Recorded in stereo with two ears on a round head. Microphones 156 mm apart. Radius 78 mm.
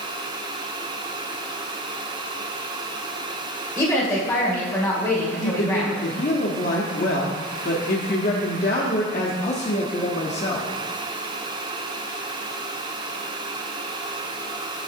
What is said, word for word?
Even if they fire me for not waiting until we ran. The heel of life, well, but if you're running downward as I'll see it for myself.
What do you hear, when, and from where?
3.8 s a woman speaking: 15° left (ahead or behind), 1.9 m
5.3 s a woman speaking: 50° left (ahead or behind), 0.9 m
9.4 s a man speaking: 40° left (ahead or behind), 0.8 m